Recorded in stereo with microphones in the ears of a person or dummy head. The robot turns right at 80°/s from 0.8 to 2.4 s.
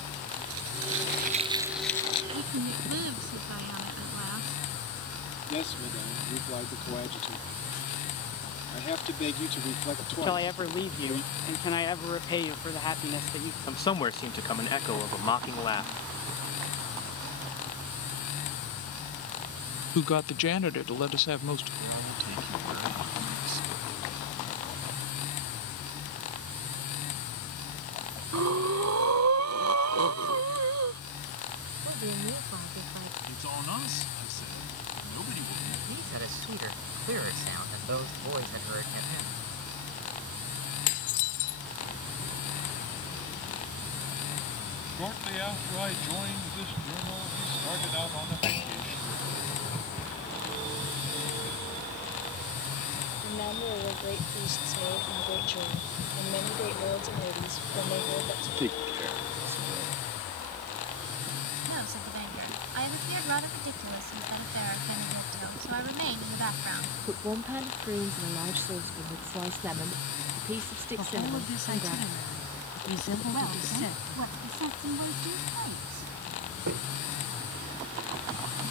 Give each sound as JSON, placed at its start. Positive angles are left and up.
{"t": 0.5, "sound": "crumpling", "azimuth_deg": -80}
{"t": 2.3, "sound": "a woman speaking", "side_deg": -85}
{"t": 5.5, "sound": "a man speaking", "side_deg": 35}
{"t": 10.2, "sound": "a man speaking", "side_deg": 25}
{"t": 13.7, "sound": "a man speaking", "side_deg": 25}
{"t": 19.9, "sound": "a woman speaking", "side_deg": 75}
{"t": 21.8, "sound": "a man speaking", "side_deg": -90}
{"t": 28.3, "sound": "breathing", "side_deg": -85}
{"t": 31.9, "sound": "a woman speaking", "side_deg": -70}
{"t": 33.3, "sound": "a man speaking", "side_deg": 80}
{"t": 35.9, "sound": "a man speaking", "side_deg": -60}
{"t": 40.9, "sound": "dishes clattering", "side_deg": 40}
{"t": 45.0, "sound": "a man speaking", "side_deg": 5}
{"t": 48.4, "sound": "a clunk", "side_deg": 30}
{"t": 53.2, "sound": "a woman speaking", "side_deg": 50}
{"t": 58.6, "sound": "a man speaking", "side_deg": -10}
{"t": 61.7, "sound": "a woman speaking", "side_deg": -70}
{"t": 67.0, "sound": "a woman speaking", "side_deg": -10}
{"t": 71.0, "sound": "a woman speaking", "side_deg": 75}
{"t": 73.3, "sound": "a woman speaking", "side_deg": -85}
{"t": 76.7, "sound": "knocking", "side_deg": -60}